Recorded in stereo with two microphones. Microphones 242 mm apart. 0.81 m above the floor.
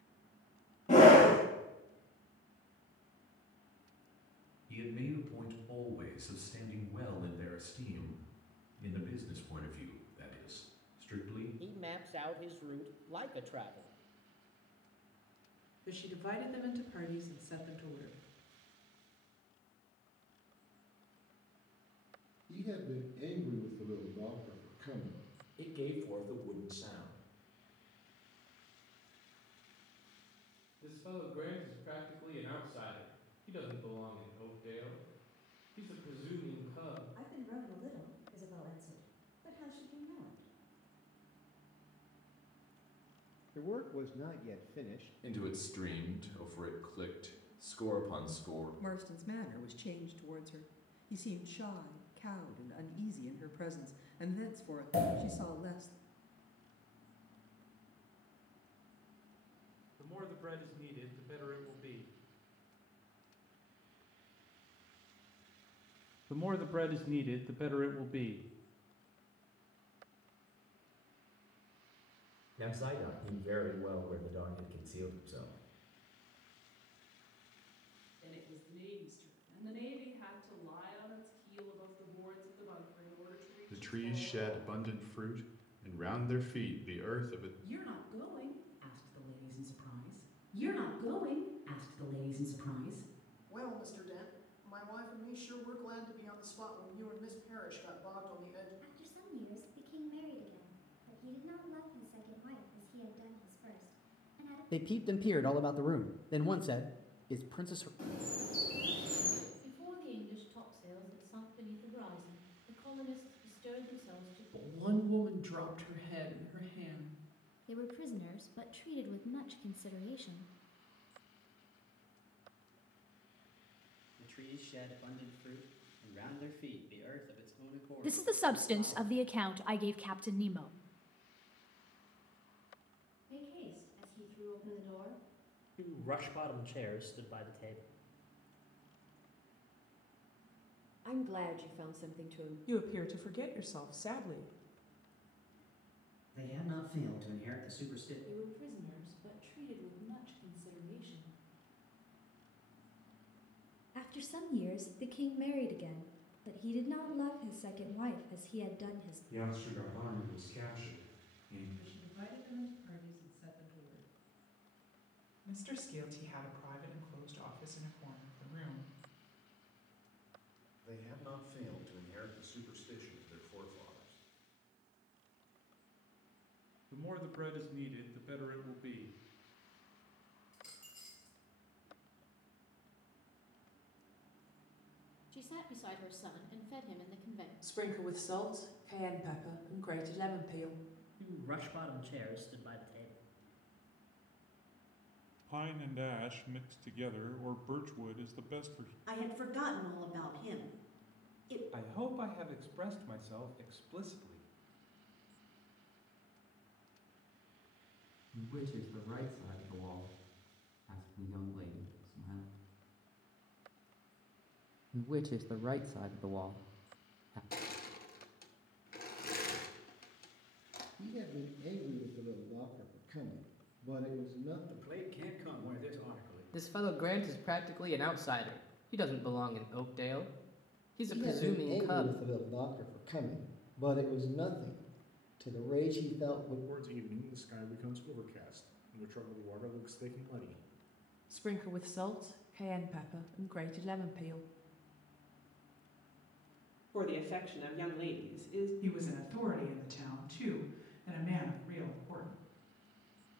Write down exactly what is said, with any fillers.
He had made a point always of standing well in their esteem, in the business point of view, that is, strictly. He maps out his route like a traveler. So she divided them into parties and set them to work. He had been angry with the little doctor for coming. It gave forth a wooden sound. This fellow Grant is practically an outsider. He doesn't belong in Oakdale. He's a presuming cub. I've been running a little, Isabel answered. But how should we know it? The work was not yet finished. Into it streamed, over it clicked, score upon score. Marston's manner was changed towards her. He seemed shy, cowed, and uneasy in her presence, and thenceforth she saw less. The more the bread is kneaded, the better it will be. The more the bread is kneaded, the better it will be. Now Zidok knew very well where the dog had concealed himself. Then it was the Navy's turn, and the Navy had to lie on its heel above the boards of the bunker in order to reach the trees shed abundant fruit, and round their feet the earth of it. You're not going? Asked the ladies in surprise. You're not going? Asked the ladies in surprise. Well, Mister Dent, my wife and me sure were glad to be on the spot when you and Miss Parrish got bogged on the edge. After some years, the king married again, but he did not love his second wife as he had done his first. And had they peeped and peered all about the room. Then one said, "Is Princess..." Before the English topsails had sunk beneath the horizon, the colonists bestirred themselves to... One woman dropped her head in her hand. They were prisoners, but treated with much consideration. The trees shed abundant fruit, and round their feet the earth of its own accord. This is the substance of the account I gave Captain Nemo. Make haste, as he threw open the door. Two rush-bottom chairs stood by the table. I'm glad you found something to... You appear to forget yourself, sadly. They had not failed to inherit the superstition. They were prisoners, but treated with much consideration. After some years, the king married again, but he did not love his second wife as he had done his... The Austrian army was captured. And she divided them into parties and set them to work. Mister Skeelty had a private enclosed office in a corner of the room. They had not failed to inherit the superstition of their forefathers. The more the bread is kneaded, the better it will be. She sat beside her son and fed him in the conveyance. Sprinkle with salt, cayenne pepper, and grated lemon peel. Two rush-bottom chairs stood by the table. Pine and ash mixed together, or birchwood, is the best for... I had forgotten all about him. It... I hope I have expressed myself explicitly. Which is the right side of the wall? Asked the young lady, smiling. And which is the right side of the wall? He had been angry with the little doctor for coming, but it was not... The plague can't come where this article is. This fellow Grant is practically an outsider. He doesn't belong in Oakdale. He's a he presuming had been angry cub. With the little doctor for coming, but it was nothing to the rage he felt when... Towards evening, the sky becomes overcast, and the troubled water looks thick and muddy. Sprinkle with salt, cayenne pepper, and grated lemon peel. For the affection of young ladies is... He was an authority in the town, too, and a man of real importance.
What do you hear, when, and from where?
0.9 s a scream: 30° left (ahead or behind), 1.6 m
4.7 s a man speaking: 50° left (ahead or behind), 4 m
11.6 s a man speaking: 25° right (ahead or behind), 0.8 m
15.9 s a woman speaking: 60° left (ahead or behind), 2 m
22.5 s a man speaking: 15° right (ahead or behind), 2.5 m
25.6 s a man speaking: 15° left (ahead or behind), 3 m
30.8 s a man speaking: 35° left (ahead or behind), 2.5 m
37.1 s a woman speaking: 15° left (ahead or behind), 3 m
43.5 s a man speaking: 30° left (ahead or behind), 0.7 m
45.2 s a man speaking: 20° left (ahead or behind), 1.8 m
48.8 s a woman speaking: 50° left (ahead or behind), 0.9 m
54.9 s a pop: 60° left (ahead or behind), 4 m
60.0 s a man speaking: 10° right (ahead or behind), 2.5 m
66.3 s a man speaking: 5° right (ahead or behind), 0.6 m
72.6 s a man speaking: 60° right (ahead or behind), 2.5 m
78.2 s a woman speaking: 45° left (ahead or behind), 4.5 m
83.7 s a man speaking: centre (ahead or behind), 1.8 m
87.6 s a woman speaking: 55° left (ahead or behind), 3.5 m
90.5 s a woman speaking: 55° left (ahead or behind), 6.5 m
93.5 s a woman speaking: 20° left (ahead or behind), 4.5 m
98.8 s a woman speaking: 65° right (ahead or behind), 2 m
104.7 s a man speaking: 20° left (ahead or behind), 0.5 m
108.0 s a bird: 35° left (ahead or behind), 3.5 m
109.6 s a woman speaking: 30° left (ahead or behind), 4 m
114.5 s a woman speaking: 60° right (ahead or behind), 1.8 m
117.7 s a woman speaking: 55° left (ahead or behind), 0.9 m
124.2 s a man speaking: 35° left (ahead or behind), 1.8 m
128.0 s a woman speaking: 5° right (ahead or behind), 0.6 m
133.3 s a woman speaking: 50° left (ahead or behind), 6 m
135.8 s a man speaking: 35° left (ahead or behind), 1.2 m
141.1 s a woman speaking: 30° right (ahead or behind), 0.9 m
142.7 s a woman speaking: 15° left (ahead or behind), 1.0 m
146.3 s a man speaking: 45° left (ahead or behind), 6.5 m
148.3 s a woman speaking: 25° right (ahead or behind), 2.0 m
153.9 s a woman speaking: 30° left (ahead or behind), 1.3 m
159.3 s a man speaking: 20° left (ahead or behind), 3 m
161.8 s a woman speaking: 50° left (ahead or behind), 6.5 m
165.4 s a woman speaking: 30° left (ahead or behind), 3 m
170.8 s a man speaking: 15° left (ahead or behind), 3 m
176.9 s a man speaking: 50° right (ahead or behind), 1.2 m
180.5 s a dropped coin: 35° left (ahead or behind), 4 m
185.3 s a woman speaking: 20° left (ahead or behind), 1.2 m
187.6 s a woman speaking: 15° left (ahead or behind), 2 m
191.2 s a man speaking: 60° right (ahead or behind), 1.5 m
195.5 s a man speaking: 30° right (ahead or behind), 0.7 m
199.1 s a woman speaking: 50° right (ahead or behind), 1.8 m
201.7 s a man speaking: 25° right (ahead or behind), 1.3 m
208.3 s a man speaking: 20° left (ahead or behind), 5.5 m
214.9 s a man speaking: 15° right (ahead or behind), 0.6 m
217.5 s crushing: 40° left (ahead or behind), 0.8 m
221.0 s a man speaking: 40° right (ahead or behind), 1.2 m
224.7 s a man speaking: 55° right (ahead or behind), 2 m
226.5 s a man speaking: 15° left (ahead or behind), 0.9 m
231.1 s a man speaking: 20° left (ahead or behind), 1.3 m
236.7 s a man speaking: 35° right (ahead or behind), 1.5 m
241.3 s a woman speaking: 5° right (ahead or behind), 0.8 m
246.9 s a woman speaking: 25° left (ahead or behind), 2 m
248.8 s a woman speaking: 40° left (ahead or behind), 5.5 m